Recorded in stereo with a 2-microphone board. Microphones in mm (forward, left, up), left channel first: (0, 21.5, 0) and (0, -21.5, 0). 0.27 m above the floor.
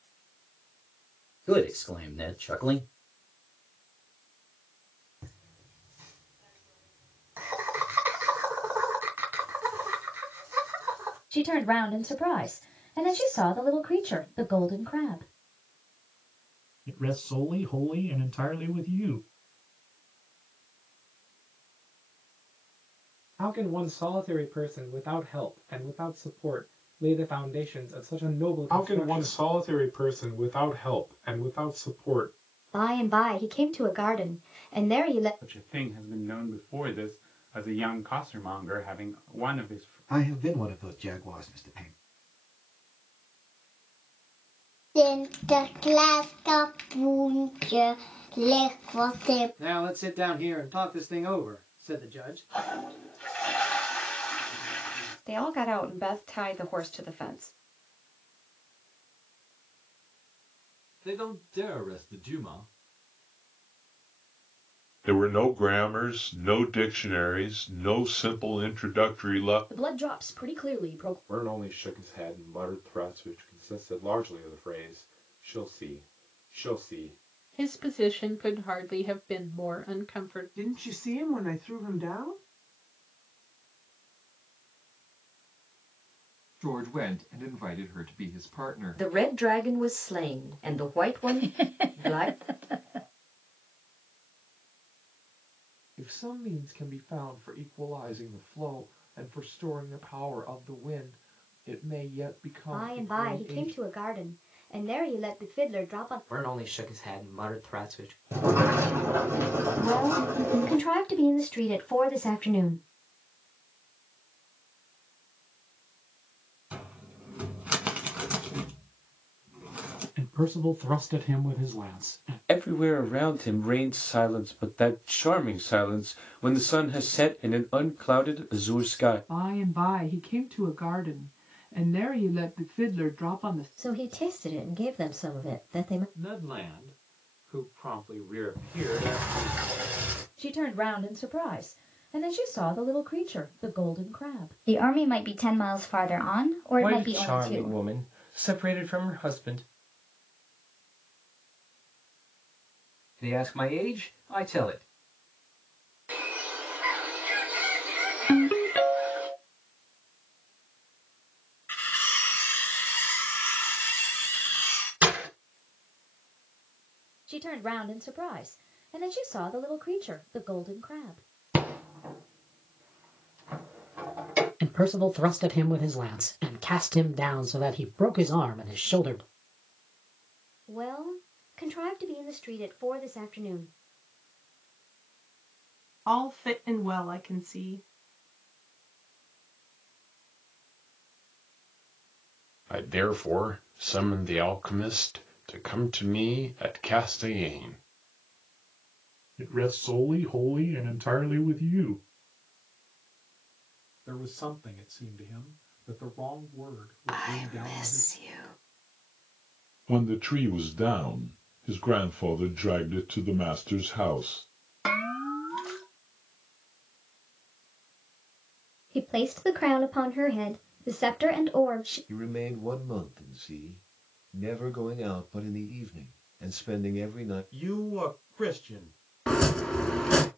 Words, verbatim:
Good, exclaimed Ned, chuckling. She turned round in surprise, and then she saw the little creature, the golden crab. It rests solely, wholly, and entirely with you. How can one solitary person, without help and without support, lay the foundations of such a noble construction? How can one solitary person, without help and without support? By and by he came to a garden, and there he let... Such a thing has been known before this as a young costermonger having one of his... I have been one of those jaguars, Mister Pink. Now let's sit down here and talk this thing over, said the judge. They all got out and Beth tied the horse to the fence. They don't dare arrest the Juma. There were no grammars, no dictionaries, no simple introductory le- The blood drops pretty clearly. Pro- Vern only shook his head and muttered threats which consisted largely of the phrase, she'll see, she'll see. His position could hardly have been more uncomfortable. Didn't you see him when I threw him down? George went and invited her to be his partner. The red dragon was slain, and the white one, black... If some means can be found for equalizing the flow and for storing the power of the wind, it may yet become... By and by he came to a garden, and there he let the fiddler drop on... Vern only shook his head and muttered threats which... Well, contrived to be in the street at four this afternoon. And Percival thrust at him with his lance. Everywhere around him reigned silence, but that charming silence when the sun has set in an unclouded azure sky. By and by he came to a garden, and there he let the fiddler drop on the... So he tasted it and gave them some of it, that they might... Ned Land, who promptly reappeared after... She turned round in surprise, and then she saw the little creature, the golden crab. The army might be ten miles farther on, or it Quite might be only two. Quite a charming woman, separated from her husband. They ask my age, I tell it. She turned round in surprise, and then she saw the little creature, the golden crab. And Percival thrust at him with his lance, and cast him down so that he broke his arm and his shoulder. Well... contrived to be in the street at four this afternoon. All fit and well, I can see. I therefore summoned the alchemist to come to me at Castellane. It rests solely, wholly, and entirely with you. There was something, it seemed to him, that the wrong word would bring down on his... you. When the tree was down, his grandfather dragged it to the master's house. He placed the crown upon her head, the scepter and orb. She he remained one month in sea, never going out but in the evening, and spending every night... You a Christian.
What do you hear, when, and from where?
1.5 s a man speaking: 30° left (ahead or behind), 1.4 m
5.2 s laughter: 55° right (ahead or behind), 2.5 m
11.3 s a woman speaking: 25° left (ahead or behind), 1.9 m
16.9 s a man speaking: 15° left (ahead or behind), 2.5 m
23.4 s a man speaking: 45° right (ahead or behind), 1.6 m
28.7 s a man speaking: 5° left (ahead or behind), 2 m
32.7 s a woman speaking: 5° left (ahead or behind), 1.2 m
35.4 s a man speaking: 30° right (ahead or behind), 1.7 m
40.1 s a man speaking: 15° left (ahead or behind), 2.5 m
45.0 s singing: 25° left (ahead or behind), 1.2 m
49.6 s a man speaking: 55° right (ahead or behind), 2.5 m
52.5 s a toilet flushing: 25° left (ahead or behind), 1.3 m
55.3 s a woman speaking: 25° left (ahead or behind), 1.1 m
61.0 s a man speaking: 40° right (ahead or behind), 3 m
65.1 s a man speaking: 15° left (ahead or behind), 1.1 m
69.7 s a woman speaking: 20° left (ahead or behind), 1.4 m
71.3 s a man speaking: 50° right (ahead or behind), 2.5 m
77.6 s a woman speaking: 15° left (ahead or behind), 1.0 m
80.6 s a woman speaking: 5° right (ahead or behind), 2.5 m
86.6 s a woman speaking: 25° right (ahead or behind), 3 m
89.0 s a woman speaking: 5° right (ahead or behind), 2 m
91.3 s a giggle: 45° right (ahead or behind), 0.5 m
96.0 s a woman speaking: 40° right (ahead or behind), 2 m
102.7 s a woman speaking: 20° right (ahead or behind), 1.0 m
106.3 s a man speaking: 15° right (ahead or behind), 2.0 m
108.3 s a sliding door: 85° right, 2 m
109.8 s a woman speaking: 25° left (ahead or behind), 1.9 m
116.7 s a cupboard door: 35° right (ahead or behind), 1.3 m
120.2 s a man speaking: 50° right (ahead or behind), 1.6 m
122.5 s a man speaking: 35° left (ahead or behind), 1.0 m
129.3 s a woman speaking: 35° right (ahead or behind), 3 m
133.8 s a woman speaking: 20° right (ahead or behind), 1.3 m
136.2 s a man speaking: 35° right (ahead or behind), 2.5 m
138.6 s a sliding door: 50° right (ahead or behind), 3 m
140.4 s a woman speaking: 20° left (ahead or behind), 1.2 m
144.7 s a woman speaking: 30° left (ahead or behind), 1.0 m
146.8 s a man speaking: 40° right (ahead or behind), 1.2 m
153.2 s a man speaking: 30° left (ahead or behind), 2 m
156.1 s a bird: 40° right (ahead or behind), 3 m
158.3 s a ringtone: 45° left (ahead or behind), 1.0 m
161.7 s cutlery clinking: 55° left (ahead or behind), 1.3 m
165.0 s breaking glass: 35° right (ahead or behind), 2.5 m
167.3 s a woman speaking: 25° right (ahead or behind), 1.1 m
171.5 s a rattle: 50° right (ahead or behind), 1.6 m
174.6 s a man speaking: 25° right (ahead or behind), 0.9 m
180.7 s a woman speaking: 20° right (ahead or behind), 1.2 m
186.1 s a woman speaking: 15° right (ahead or behind), 1.8 m
192.7 s a man speaking: 20° right (ahead or behind), 1.1 m
199.4 s a man speaking: 50° right (ahead or behind), 1.7 m
204.1 s a man speaking: 5° right (ahead or behind), 2 m
207.1 s whispering: 5° right (ahead or behind), 1.8 m
209.9 s a man speaking: 30° right (ahead or behind), 1.1 m
214.8 s a bell: 10° right (ahead or behind), 1.7 m
218.9 s a woman speaking: 5° right (ahead or behind), 0.9 m
222.1 s a man speaking: 20° right (ahead or behind), 1.2 m
227.5 s a man speaking: 5° right (ahead or behind), 1.9 m
229.3 s chopping: 15° left (ahead or behind), 1.5 m